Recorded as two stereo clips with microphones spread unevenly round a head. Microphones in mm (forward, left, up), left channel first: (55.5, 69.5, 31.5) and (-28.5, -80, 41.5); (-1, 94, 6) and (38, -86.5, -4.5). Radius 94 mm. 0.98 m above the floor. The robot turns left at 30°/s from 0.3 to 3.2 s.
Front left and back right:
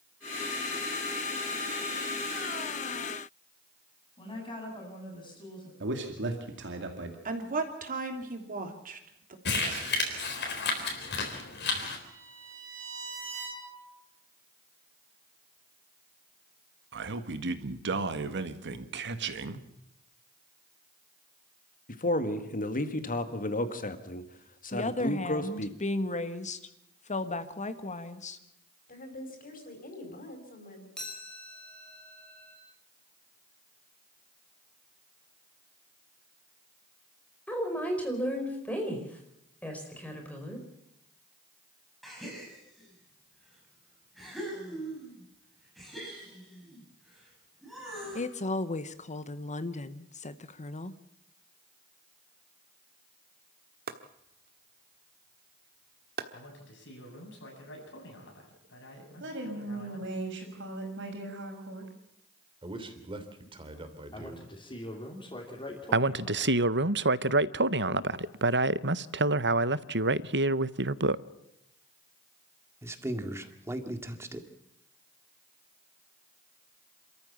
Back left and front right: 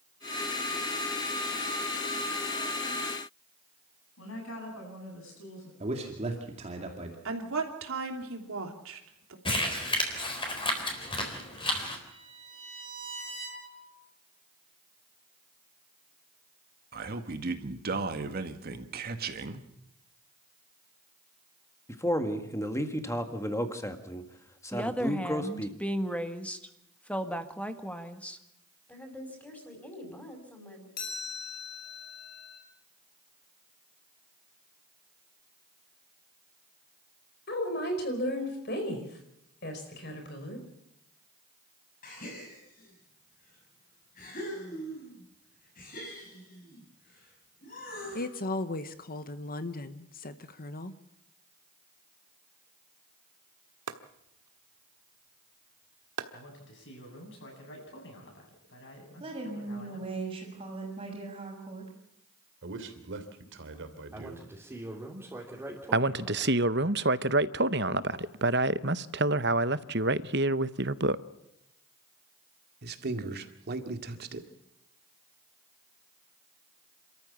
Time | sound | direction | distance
4.2 | a woman speaking | 125° left | 8 m
5.8 | a man speaking | 135° right | 2.5 m
7.2 | a woman speaking | 80° right | 3 m
9.4 | crumpling | 40° left | 4 m
12.1 | a violin | 145° right | 6.5 m
16.9 | a man speaking | 115° right | 1.7 m
21.9 | a man speaking | 25° left | 2.0 m
24.7 | a woman speaking | 20° left | 1.6 m
28.9 | a woman speaking | 25° left | 5 m
31.0 | a chime | 145° left | 5.5 m
37.5 | a woman speaking | 145° left | 4.5 m
42.0 | a gasp | 150° left | 6.5 m
48.1 | a woman speaking | 80° left | 1.0 m
53.9 | chopping | 85° right | 1.4 m
56.3 | a man speaking | 80° left | 8 m
59.2 | a woman speaking | 145° right | 6.5 m
62.6 | a man speaking | 55° right | 3 m
64.1 | a man speaking | straight ahead | 3 m
65.9 | a man speaking | 105° right | 0.6 m
72.8 | a man speaking | 45° right | 2 m